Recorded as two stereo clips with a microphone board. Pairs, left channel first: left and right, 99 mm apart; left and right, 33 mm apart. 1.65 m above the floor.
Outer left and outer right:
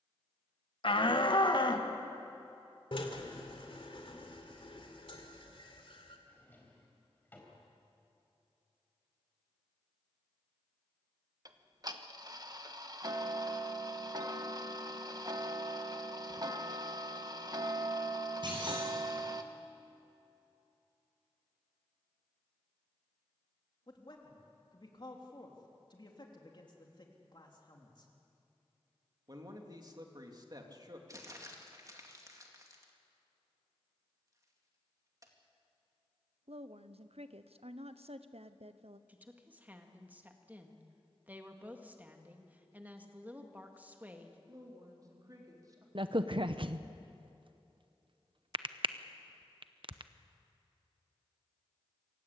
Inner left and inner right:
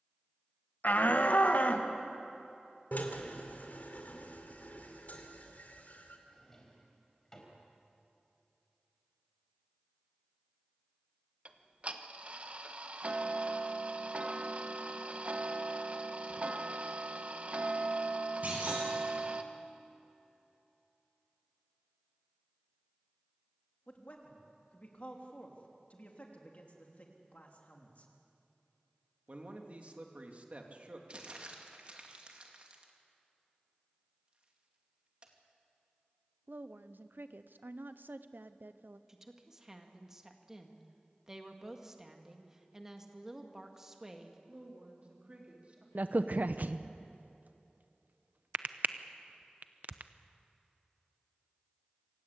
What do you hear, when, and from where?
0.8 s a shout: 60° left (ahead or behind), 1.4 m; by 1.9 s 50° left (ahead or behind), 2 m
2.9 s a drill: 60° left (ahead or behind), 2.5 m
6.3 s a drawer: 20° left (ahead or behind), 4 m
11.4 s ticking: 40° right (ahead or behind), 1.1 m
18.4 s a clunk: 50° right (ahead or behind), 6 m
23.9 s a man speaking: 50° left (ahead or behind), 3 m
29.3 s a man speaking: 40° right (ahead or behind), 2.5 m
31.1 s crumpling: 35° right (ahead or behind), 2.5 m
36.5 s a woman speaking: 85° right, 0.9 m
39.1 s a woman speaking: 15° right (ahead or behind), 2.0 m
44.5 s a woman speaking: 40° right (ahead or behind), 4 m
46.0 s a crack: 55° right (ahead or behind), 0.8 m